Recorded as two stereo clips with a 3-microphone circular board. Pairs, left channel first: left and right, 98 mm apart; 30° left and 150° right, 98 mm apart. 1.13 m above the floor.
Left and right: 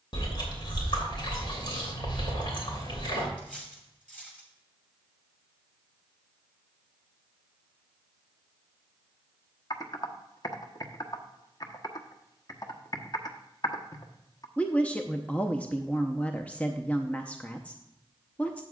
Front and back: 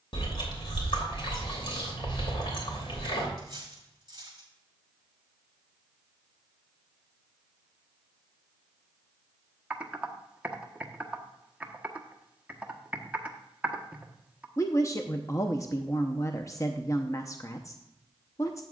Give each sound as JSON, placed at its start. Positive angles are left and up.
{"t": 0.1, "sound": "chewing", "azimuth_deg": 60, "distance_m": 2.5}
{"t": 3.4, "sound": "cutlery clinking", "azimuth_deg": 165, "distance_m": 3.0}
{"t": 9.7, "sound": "typing on a keyboard", "azimuth_deg": 135, "distance_m": 0.9}
{"t": 14.6, "sound": "a woman speaking", "azimuth_deg": 25, "distance_m": 0.6}